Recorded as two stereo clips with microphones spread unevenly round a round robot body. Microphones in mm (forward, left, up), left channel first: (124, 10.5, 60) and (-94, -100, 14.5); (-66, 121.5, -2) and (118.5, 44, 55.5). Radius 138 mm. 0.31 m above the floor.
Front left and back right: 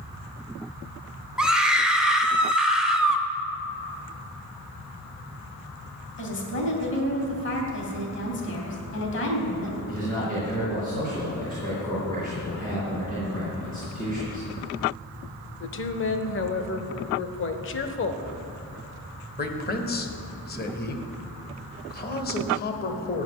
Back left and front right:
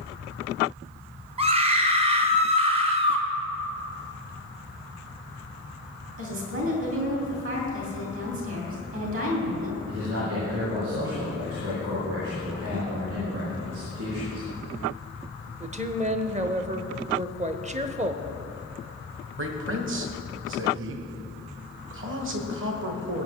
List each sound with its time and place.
1.4 s a scream: 90° right, 1.3 m
6.2 s a woman speaking: 15° right, 3 m
9.9 s a man speaking: 45° right, 5 m
15.6 s a woman speaking: 35° left, 1.0 m
19.4 s a man speaking: 20° right, 1.6 m